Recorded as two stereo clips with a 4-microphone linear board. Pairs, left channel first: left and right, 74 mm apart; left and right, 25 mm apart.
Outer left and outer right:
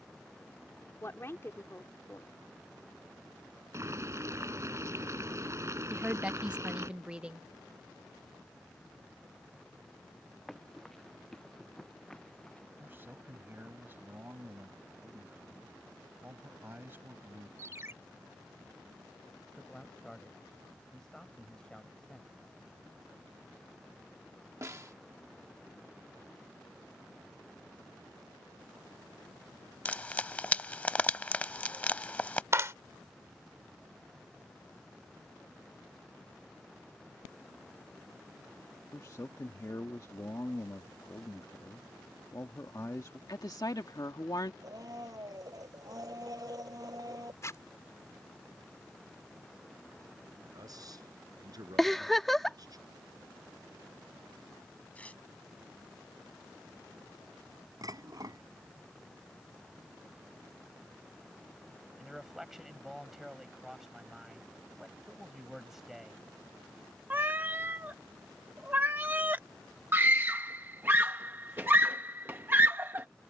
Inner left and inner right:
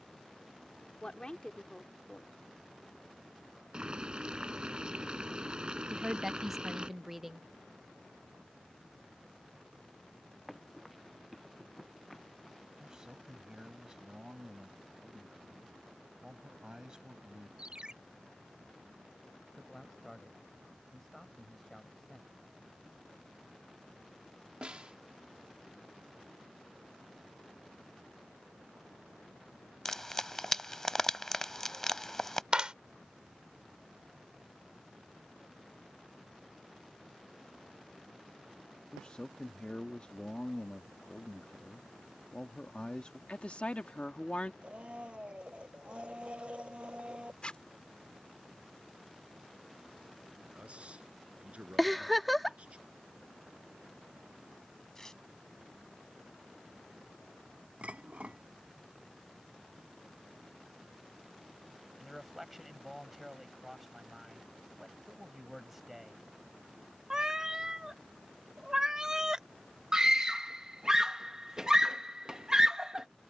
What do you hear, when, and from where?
1.0 s a woman speaking: 35° left (ahead or behind)
3.7 s boiling: 40° right (ahead or behind)
5.9 s a woman speaking: 15° right (ahead or behind)
10.5 s running footsteps: 5° left (ahead or behind); by 12.7 s 10° left (ahead or behind)
12.8 s a man speaking: 25° right (ahead or behind)
17.6 s a ringtone: 35° right (ahead or behind)
19.5 s a man speaking: 5° left (ahead or behind)
24.6 s a snare drum: 40° right (ahead or behind)
29.9 s frying: 20° left (ahead or behind)
32.5 s a clap: 40° right (ahead or behind)
38.9 s a man speaking: 45° left (ahead or behind)
43.3 s a woman speaking: 60° left (ahead or behind)
44.6 s a blender: 55° right (ahead or behind)
47.4 s a zipper: 40° left (ahead or behind)
50.4 s a man speaking: 55° right (ahead or behind)
51.8 s a giggle: 5° left (ahead or behind)
55.0 s tearing paper: 20° left (ahead or behind)
57.8 s dishes clattering: 55° right (ahead or behind)
62.0 s a man speaking: 5° right (ahead or behind)
67.1 s a cat meowing: 25° right (ahead or behind)
69.9 s a scream: 25° right (ahead or behind)